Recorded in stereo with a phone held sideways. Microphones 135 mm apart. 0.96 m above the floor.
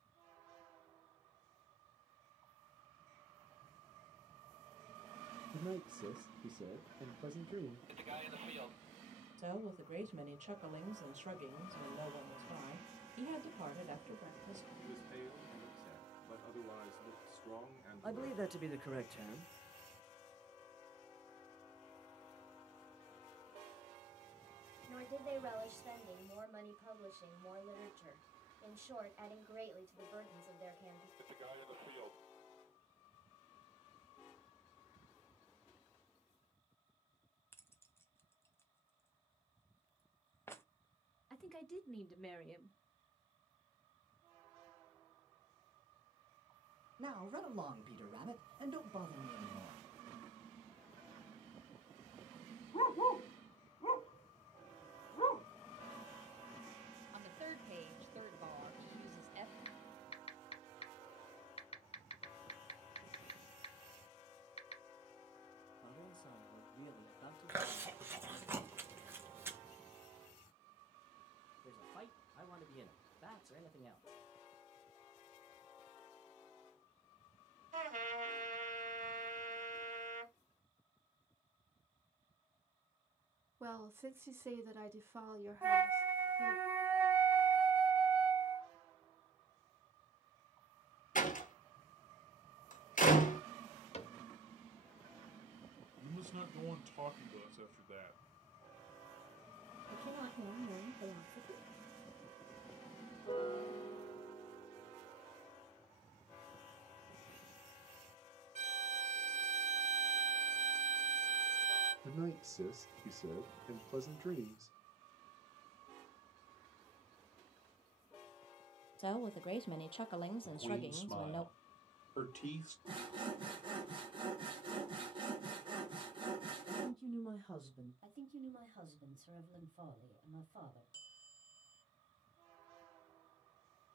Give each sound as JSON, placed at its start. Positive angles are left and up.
{"t": 5.5, "sound": "a man speaking", "side_deg": -35, "distance_m": 0.6}
{"t": 7.9, "sound": "a man speaking", "side_deg": -55, "distance_m": 1.0}
{"t": 9.4, "sound": "a woman speaking", "side_deg": -60, "distance_m": 1.2}
{"t": 14.8, "sound": "a man speaking", "side_deg": -5, "distance_m": 1.4}
{"t": 18.0, "sound": "a man speaking", "side_deg": 0, "distance_m": 0.6}
{"t": 24.9, "sound": "a woman speaking", "side_deg": -20, "distance_m": 1.6}
{"t": 31.2, "sound": "a man speaking", "side_deg": -40, "distance_m": 0.5}
{"t": 37.5, "sound": "keys jangling", "side_deg": 20, "distance_m": 0.6}
{"t": 41.3, "sound": "a woman speaking", "side_deg": 5, "distance_m": 1.1}
{"t": 47.0, "sound": "a man speaking", "side_deg": -35, "distance_m": 1.0}
{"t": 52.7, "sound": "a dog barking", "side_deg": 45, "distance_m": 0.6}
{"t": 57.1, "sound": "a woman speaking", "side_deg": -60, "distance_m": 0.6}
{"t": 59.6, "sound": "typing on a keyboard", "side_deg": 45, "distance_m": 1.1}
{"t": 65.8, "sound": "a man speaking", "side_deg": 35, "distance_m": 0.7}
{"t": 67.5, "sound": "chewing", "side_deg": -15, "distance_m": 0.9}
{"t": 71.6, "sound": "a man speaking", "side_deg": 0, "distance_m": 0.8}
{"t": 77.7, "sound": "a trumpet", "side_deg": -75, "distance_m": 2.5}
{"t": 83.6, "sound": "a woman speaking", "side_deg": -15, "distance_m": 1.0}
{"t": 85.6, "sound": "a flute", "side_deg": -15, "distance_m": 0.7}
{"t": 91.2, "sound": "a door slam", "side_deg": 75, "distance_m": 1.0}
{"t": 93.9, "sound": "a cupboard door", "side_deg": 50, "distance_m": 0.8}
{"t": 96.0, "sound": "a man speaking", "side_deg": -65, "distance_m": 0.7}
{"t": 99.9, "sound": "a woman speaking", "side_deg": -60, "distance_m": 0.9}
{"t": 103.2, "sound": "a piano", "side_deg": 40, "distance_m": 0.6}
{"t": 108.5, "sound": "a violin", "side_deg": -60, "distance_m": 0.7}
{"t": 112.0, "sound": "a man speaking", "side_deg": -25, "distance_m": 0.9}
{"t": 119.0, "sound": "a woman speaking", "side_deg": 40, "distance_m": 0.5}
{"t": 120.4, "sound": "a man speaking", "side_deg": 60, "distance_m": 1.4}
{"t": 122.8, "sound": "sawing", "side_deg": -35, "distance_m": 1.5}
{"t": 126.7, "sound": "a woman speaking", "side_deg": 0, "distance_m": 1.0}
{"t": 128.0, "sound": "a woman speaking", "side_deg": -80, "distance_m": 1.6}
{"t": 130.9, "sound": "a bell", "side_deg": 30, "distance_m": 1.0}